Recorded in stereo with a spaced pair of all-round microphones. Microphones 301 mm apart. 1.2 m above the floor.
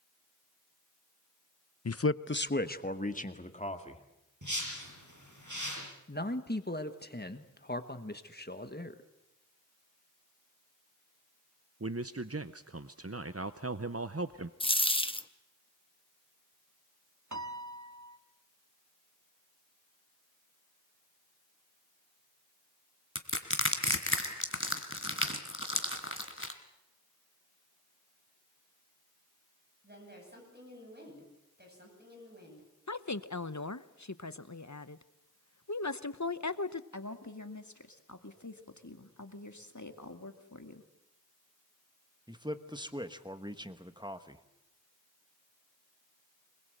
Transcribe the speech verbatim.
He flipped the switch while reaching for the coffee. Nine people out of ten harp on Mister Shaw's error. When Mister Jenks comes tonight, I'll tell him I'll help him. Then there's something in the wind. There's something in the wind. I think, Eleanor, she presently added, we must employ Edward to... I won't be your mistress. I'll be faithful to you. I'll be your slave. I'll work for you. He flipped the switch while reaching for the coffee.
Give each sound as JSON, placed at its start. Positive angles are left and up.
{"t": 1.9, "sound": "a man speaking", "side_deg": 60, "distance_m": 0.5}
{"t": 4.4, "sound": "a whoosh", "side_deg": -75, "distance_m": 7.5}
{"t": 6.1, "sound": "a man speaking", "side_deg": 35, "distance_m": 1.4}
{"t": 11.8, "sound": "a man speaking", "side_deg": -50, "distance_m": 0.7}
{"t": 14.6, "sound": "a dropped coin", "side_deg": 15, "distance_m": 0.6}
{"t": 17.3, "sound": "a piano", "side_deg": -70, "distance_m": 1.5}
{"t": 23.1, "sound": "crushing", "side_deg": 45, "distance_m": 2.0}
{"t": 29.8, "sound": "a woman speaking", "side_deg": -35, "distance_m": 9.0}
{"t": 32.9, "sound": "a woman speaking", "side_deg": 65, "distance_m": 1.0}
{"t": 36.9, "sound": "a woman speaking", "side_deg": 70, "distance_m": 2.0}
{"t": 42.3, "sound": "a man speaking", "side_deg": -15, "distance_m": 1.3}